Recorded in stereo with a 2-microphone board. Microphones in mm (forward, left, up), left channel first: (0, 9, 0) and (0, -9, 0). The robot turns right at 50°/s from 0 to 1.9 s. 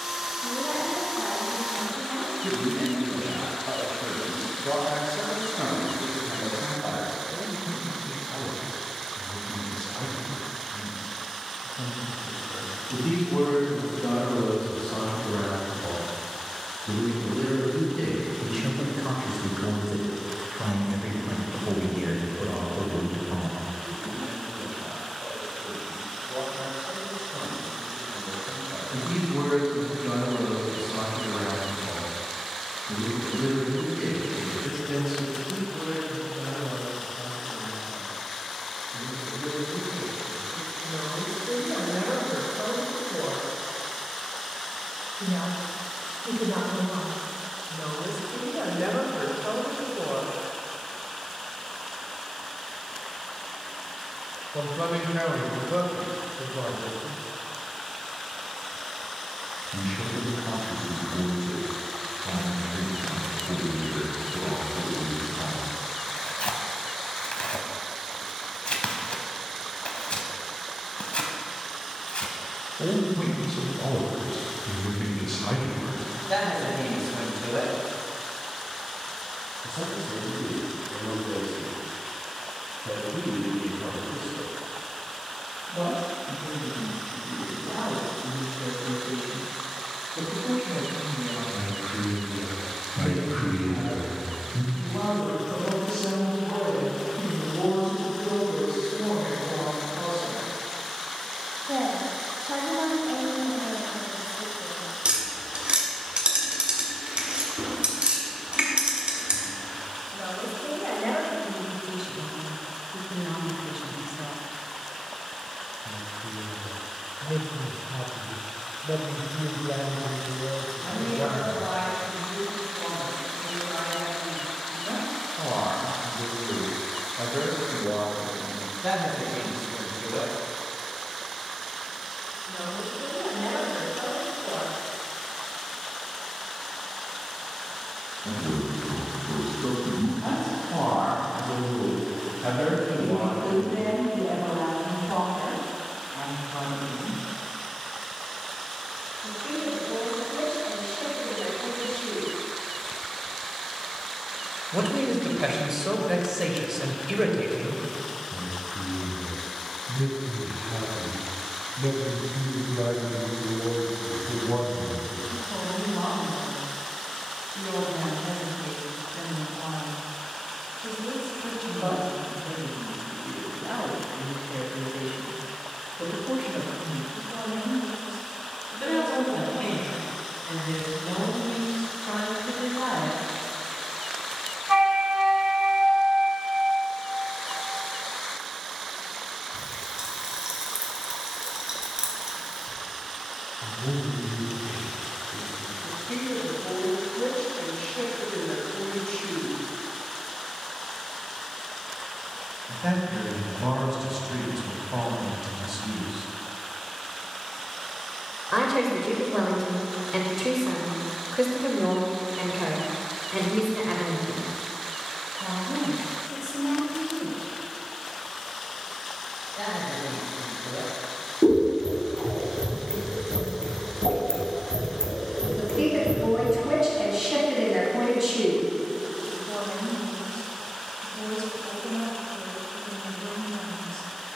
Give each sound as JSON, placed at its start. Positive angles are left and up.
{"t": 0.4, "sound": "a woman speaking", "azimuth_deg": -30, "distance_m": 2.0}
{"t": 2.4, "sound": "a man speaking", "side_deg": 10, "distance_m": 2.0}
{"t": 7.3, "sound": "a man speaking", "side_deg": 25, "distance_m": 1.2}
{"t": 12.9, "sound": "a man speaking", "side_deg": 60, "distance_m": 3.0}
{"t": 18.4, "sound": "a man speaking", "side_deg": 0, "distance_m": 1.3}
{"t": 23.9, "sound": "a man speaking", "side_deg": -40, "distance_m": 1.8}
{"t": 28.9, "sound": "a man speaking", "side_deg": 0, "distance_m": 2.5}
{"t": 35.4, "sound": "a man speaking", "side_deg": -15, "distance_m": 1.6}
{"t": 40.8, "sound": "a woman speaking", "side_deg": -10, "distance_m": 1.3}
{"t": 45.2, "sound": "a woman speaking", "side_deg": -20, "distance_m": 1.1}
{"t": 47.7, "sound": "a woman speaking", "side_deg": 0, "distance_m": 1.1}
{"t": 54.5, "sound": "a man speaking", "side_deg": -20, "distance_m": 0.8}
{"t": 59.7, "sound": "a man speaking", "side_deg": 20, "distance_m": 1.5}
{"t": 66.1, "sound": "tearing paper", "side_deg": 70, "distance_m": 0.7}
{"t": 72.8, "sound": "a man speaking", "side_deg": 15, "distance_m": 0.9}
{"t": 76.3, "sound": "a woman speaking", "side_deg": 20, "distance_m": 2.0}
{"t": 79.6, "sound": "a man speaking", "side_deg": 25, "distance_m": 1.5}
{"t": 85.7, "sound": "a man speaking", "side_deg": -20, "distance_m": 1.8}
{"t": 91.5, "sound": "a man speaking", "side_deg": 10, "distance_m": 2.5}
{"t": 93.0, "sound": "a man speaking", "side_deg": 15, "distance_m": 1.9}
{"t": 94.7, "sound": "a woman speaking", "side_deg": 50, "distance_m": 2.0}
{"t": 101.7, "sound": "a woman speaking", "side_deg": -40, "distance_m": 1.4}
{"t": 105.0, "sound": "tapping", "side_deg": -65, "distance_m": 1.4}
{"t": 110.1, "sound": "a woman speaking", "side_deg": 15, "distance_m": 1.2}
{"t": 111.4, "sound": "a woman speaking", "side_deg": -20, "distance_m": 1.0}
{"t": 115.8, "sound": "a man speaking", "side_deg": 10, "distance_m": 0.8}
{"t": 120.8, "sound": "a man speaking", "side_deg": 45, "distance_m": 2.0}
{"t": 124.8, "sound": "a man speaking", "side_deg": -5, "distance_m": 1.0}
{"t": 128.8, "sound": "a woman speaking", "side_deg": 15, "distance_m": 2.0}
{"t": 132.5, "sound": "a woman speaking", "side_deg": -35, "distance_m": 1.8}
{"t": 138.2, "sound": "a man speaking", "side_deg": -10, "distance_m": 2.5}
{"t": 140.2, "sound": "a man speaking", "side_deg": 10, "distance_m": 1.8}
{"t": 142.8, "sound": "a woman speaking", "side_deg": 40, "distance_m": 3.0}
{"t": 149.2, "sound": "a woman speaking", "side_deg": 40, "distance_m": 2.5}
{"t": 154.7, "sound": "a man speaking", "side_deg": -20, "distance_m": 1.0}
{"t": 158.3, "sound": "a man speaking", "side_deg": -60, "distance_m": 1.8}
{"t": 165.3, "sound": "a woman speaking", "side_deg": 10, "distance_m": 2.5}
{"t": 171.8, "sound": "a man speaking", "side_deg": -50, "distance_m": 1.3}
{"t": 177.1, "sound": "a woman speaking", "side_deg": -15, "distance_m": 1.4}
{"t": 178.8, "sound": "a woman speaking", "side_deg": 60, "distance_m": 2.0}
{"t": 184.7, "sound": "a flute", "side_deg": -40, "distance_m": 0.7}
{"t": 189.5, "sound": "a pop", "side_deg": -30, "distance_m": 1.2}
{"t": 193.6, "sound": "a man speaking", "side_deg": -55, "distance_m": 1.5}
{"t": 195.8, "sound": "a woman speaking", "side_deg": 50, "distance_m": 1.9}
{"t": 202.7, "sound": "a man speaking", "side_deg": -10, "distance_m": 1.6}
{"t": 208.5, "sound": "a woman speaking", "side_deg": -5, "distance_m": 0.9}
{"t": 215.4, "sound": "a woman speaking", "side_deg": 10, "distance_m": 1.5}
{"t": 219.6, "sound": "a woman speaking", "side_deg": 15, "distance_m": 1.5}
{"t": 221.4, "sound": "scissors", "side_deg": 35, "distance_m": 0.8}
{"t": 225.6, "sound": "a woman speaking", "side_deg": -5, "distance_m": 2.5}
{"t": 229.3, "sound": "a woman speaking", "side_deg": 50, "distance_m": 1.6}